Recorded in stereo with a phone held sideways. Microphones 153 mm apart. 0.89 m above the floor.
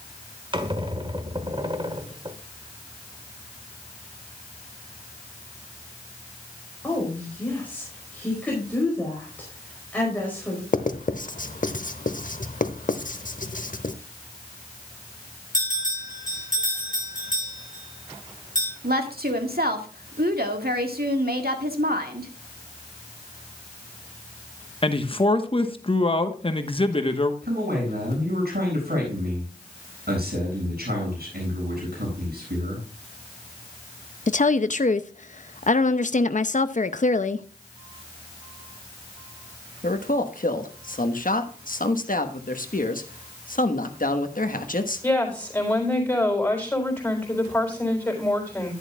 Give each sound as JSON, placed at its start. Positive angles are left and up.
{"t": 0.5, "sound": "a squeak", "side_deg": -30, "distance_m": 1.0}
{"t": 6.8, "sound": "a woman speaking", "side_deg": 10, "distance_m": 4.5}
{"t": 10.7, "sound": "writing", "side_deg": 55, "distance_m": 0.9}
{"t": 15.5, "sound": "a bell", "side_deg": -55, "distance_m": 7.5}
{"t": 18.8, "sound": "a woman speaking", "side_deg": -75, "distance_m": 1.8}
{"t": 24.8, "sound": "a man speaking", "side_deg": 35, "distance_m": 1.0}
{"t": 27.4, "sound": "a man speaking", "side_deg": -85, "distance_m": 8.0}
{"t": 34.3, "sound": "a woman speaking", "side_deg": 55, "distance_m": 0.5}
{"t": 39.8, "sound": "a man speaking", "side_deg": 60, "distance_m": 1.2}
{"t": 45.0, "sound": "a woman speaking", "side_deg": 10, "distance_m": 3.5}